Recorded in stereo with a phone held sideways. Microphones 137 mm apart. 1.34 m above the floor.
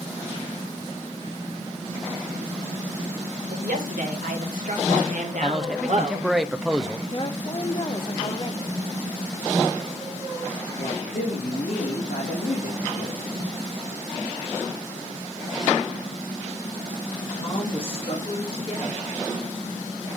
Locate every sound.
3.5 s a woman speaking: 80° right, 2.5 m; by 6.4 s 45° right (ahead or behind), 1.6 m
5.4 s a man speaking: centre (ahead or behind), 0.6 m
7.1 s a woman speaking: 40° left (ahead or behind), 0.7 m
10.8 s a man speaking: 80° left, 2.5 m
17.3 s a woman speaking: 45° left (ahead or behind), 2.5 m